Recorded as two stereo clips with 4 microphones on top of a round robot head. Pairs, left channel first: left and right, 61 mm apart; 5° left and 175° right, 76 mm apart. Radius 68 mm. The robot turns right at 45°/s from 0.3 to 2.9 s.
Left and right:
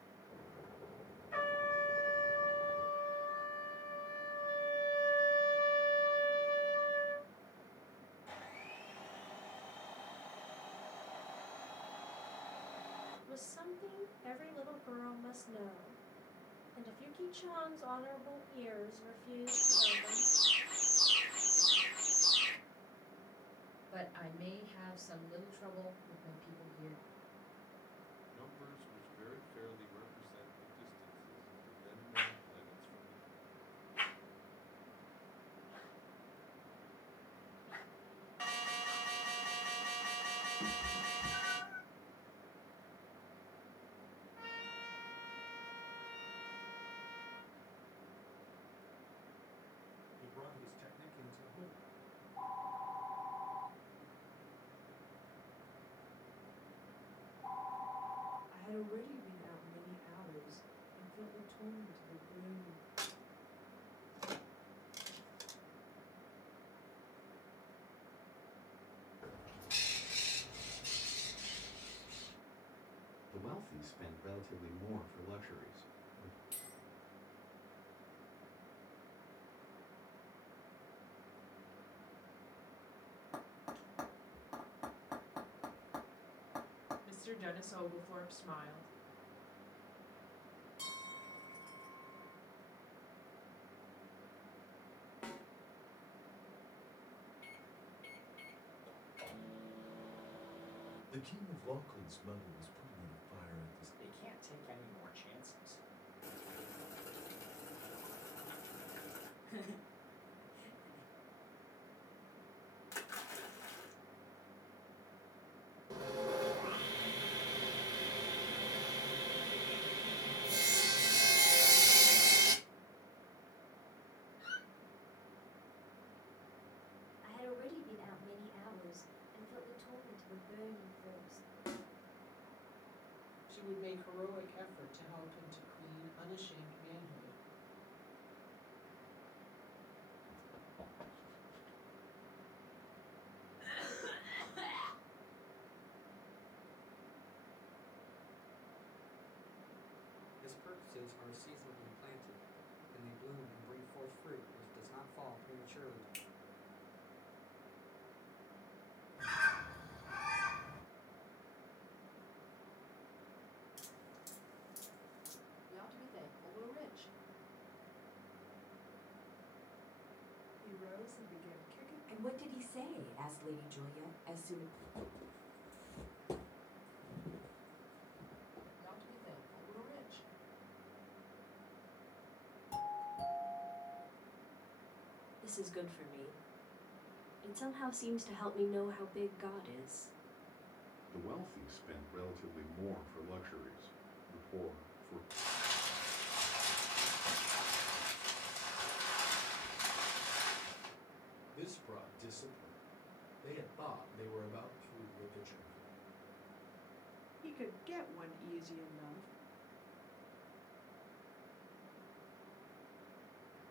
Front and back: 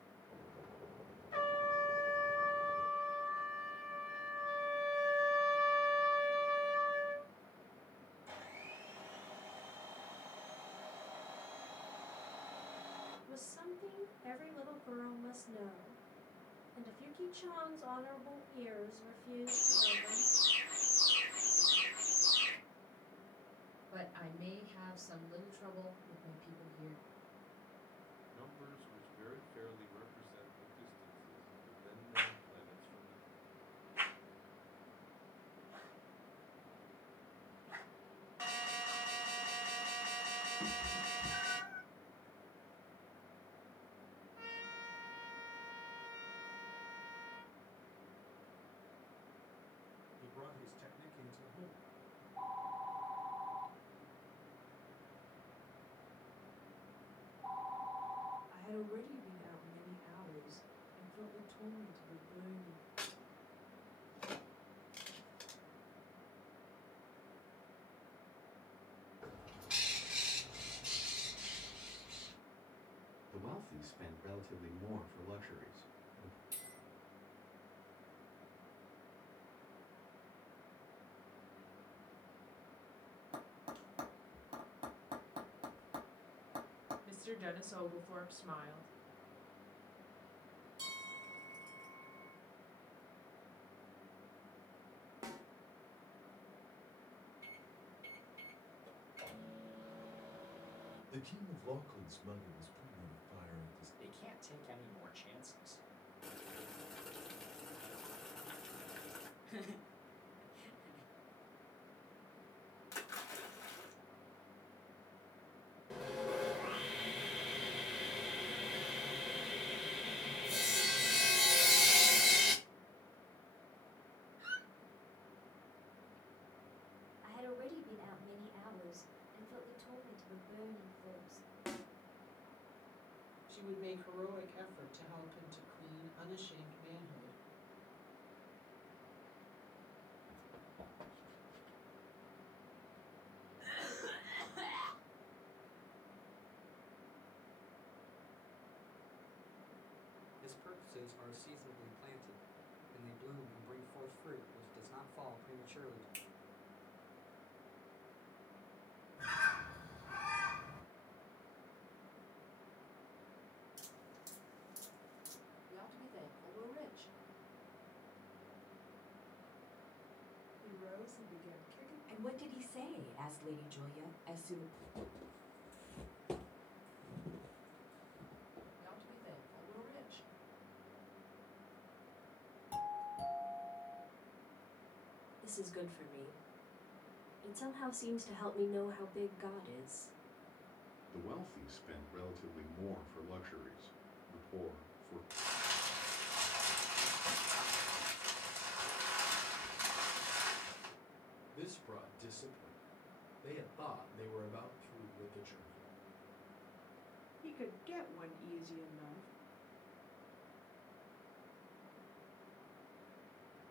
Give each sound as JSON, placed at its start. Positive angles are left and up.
{"t": 1.3, "sound": "a trumpet", "azimuth_deg": 30, "distance_m": 1.3}
{"t": 8.3, "sound": "a blender", "azimuth_deg": 145, "distance_m": 2.0}
{"t": 13.3, "sound": "a woman speaking", "azimuth_deg": 160, "distance_m": 1.5}
{"t": 19.5, "sound": "an alarm", "azimuth_deg": 5, "distance_m": 0.9}
{"t": 23.9, "sound": "a woman speaking", "azimuth_deg": 165, "distance_m": 1.7}
{"t": 28.3, "sound": "a man speaking", "azimuth_deg": 160, "distance_m": 0.7}
{"t": 32.1, "sound": "a whoosh", "azimuth_deg": 140, "distance_m": 0.5}
{"t": 38.4, "sound": "an alarm", "azimuth_deg": 145, "distance_m": 1.6}
{"t": 40.6, "sound": "a cat meowing", "azimuth_deg": 75, "distance_m": 0.6}
{"t": 44.4, "sound": "a trumpet", "azimuth_deg": 165, "distance_m": 1.8}
{"t": 50.2, "sound": "a man speaking", "azimuth_deg": -130, "distance_m": 1.1}
{"t": 52.2, "sound": "a phone ringing", "azimuth_deg": 115, "distance_m": 0.9}
{"t": 58.5, "sound": "a woman speaking", "azimuth_deg": 140, "distance_m": 1.8}
{"t": 63.0, "sound": "a crack", "azimuth_deg": -70, "distance_m": 0.6}
{"t": 69.2, "sound": "a bird", "azimuth_deg": 120, "distance_m": 1.6}
{"t": 73.3, "sound": "a man speaking", "azimuth_deg": 150, "distance_m": 1.9}
{"t": 76.5, "sound": "a bell", "azimuth_deg": -165, "distance_m": 1.9}
{"t": 83.3, "sound": "tapping", "azimuth_deg": -175, "distance_m": 0.7}
{"t": 87.0, "sound": "a woman speaking", "azimuth_deg": 140, "distance_m": 1.1}
{"t": 90.8, "sound": "a bell", "azimuth_deg": -160, "distance_m": 1.2}
{"t": 95.2, "sound": "a snare drum", "azimuth_deg": 160, "distance_m": 0.6}
{"t": 97.4, "sound": "a microwave", "azimuth_deg": 145, "distance_m": 1.9}
{"t": 101.1, "sound": "a man speaking", "azimuth_deg": 175, "distance_m": 1.8}
{"t": 104.0, "sound": "a man speaking", "azimuth_deg": 100, "distance_m": 0.8}
{"t": 106.2, "sound": "boiling", "azimuth_deg": 90, "distance_m": 1.0}
{"t": 109.5, "sound": "laughter", "azimuth_deg": 105, "distance_m": 1.1}
{"t": 112.9, "sound": "a splash", "azimuth_deg": 50, "distance_m": 0.9}
{"t": 115.9, "sound": "sawing", "azimuth_deg": -90, "distance_m": 0.6}
{"t": 124.4, "sound": "a squeak", "azimuth_deg": 125, "distance_m": 1.4}
{"t": 127.2, "sound": "a woman speaking", "azimuth_deg": 165, "distance_m": 1.5}
{"t": 131.7, "sound": "a snare drum", "azimuth_deg": 90, "distance_m": 0.6}
{"t": 133.5, "sound": "a woman speaking", "azimuth_deg": 130, "distance_m": 2.0}
{"t": 140.3, "sound": "running footsteps", "azimuth_deg": 180, "distance_m": 1.6}
{"t": 143.6, "sound": "a cough", "azimuth_deg": 155, "distance_m": 0.9}
{"t": 150.4, "sound": "a man speaking", "azimuth_deg": 135, "distance_m": 0.9}
{"t": 156.1, "sound": "a finger snap", "azimuth_deg": 165, "distance_m": 0.9}
{"t": 159.2, "sound": "a bird", "azimuth_deg": 15, "distance_m": 1.5}
{"t": 163.8, "sound": "dripping", "azimuth_deg": -175, "distance_m": 1.5}
{"t": 165.7, "sound": "a woman speaking", "azimuth_deg": -145, "distance_m": 0.9}
{"t": 170.6, "sound": "a woman speaking", "azimuth_deg": 170, "distance_m": 1.2}
{"t": 172.1, "sound": "a woman speaking", "azimuth_deg": -120, "distance_m": 1.3}
{"t": 174.7, "sound": "footsteps", "azimuth_deg": 45, "distance_m": 1.3}
{"t": 178.8, "sound": "a woman speaking", "azimuth_deg": 130, "distance_m": 2.0}
{"t": 182.7, "sound": "a doorbell", "azimuth_deg": 125, "distance_m": 1.9}
{"t": 185.4, "sound": "a woman speaking", "azimuth_deg": -25, "distance_m": 1.1}
{"t": 191.1, "sound": "a man speaking", "azimuth_deg": -65, "distance_m": 0.8}
{"t": 195.3, "sound": "crumpling", "azimuth_deg": 135, "distance_m": 2.0}
{"t": 201.5, "sound": "a man speaking", "azimuth_deg": 55, "distance_m": 1.3}
{"t": 207.4, "sound": "a woman speaking", "azimuth_deg": 0, "distance_m": 0.7}